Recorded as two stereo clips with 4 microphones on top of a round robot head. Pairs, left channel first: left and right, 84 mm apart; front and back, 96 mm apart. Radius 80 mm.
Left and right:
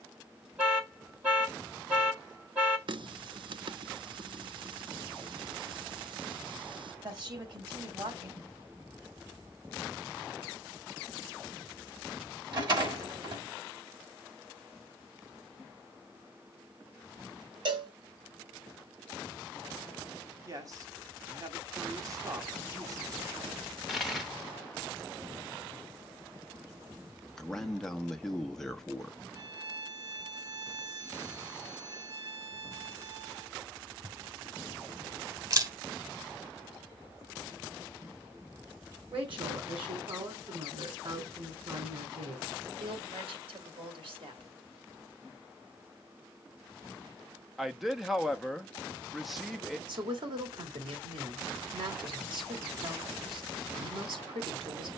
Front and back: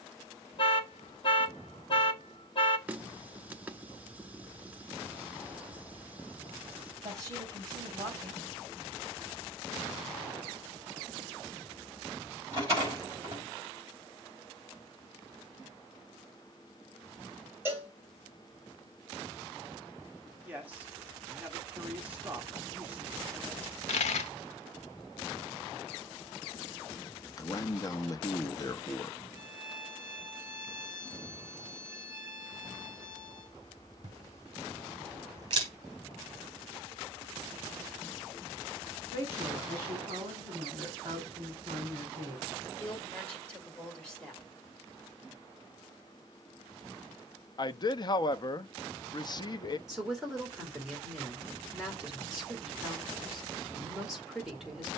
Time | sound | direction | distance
0.6 | an alarm | 15° right | 1.7 m
2.9 | a running tap | 105° right | 0.7 m
7.0 | a woman speaking | 120° right | 3.5 m
12.5 | a rattle | 115° right | 5 m
17.6 | a cowbell | 105° right | 2.5 m
20.4 | a man speaking | 115° right | 1.4 m
23.6 | a dropped coin | straight ahead | 0.7 m
27.4 | a man speaking | 10° left | 0.9 m
29.3 | a violin | 110° right | 3 m
34.0 | a camera shutter | 130° right | 3.5 m
39.1 | a woman speaking | 110° right | 4.5 m
42.8 | a woman speaking | 85° right | 2.5 m
47.6 | a man speaking | straight ahead | 0.7 m
49.9 | a woman speaking | 95° right | 3 m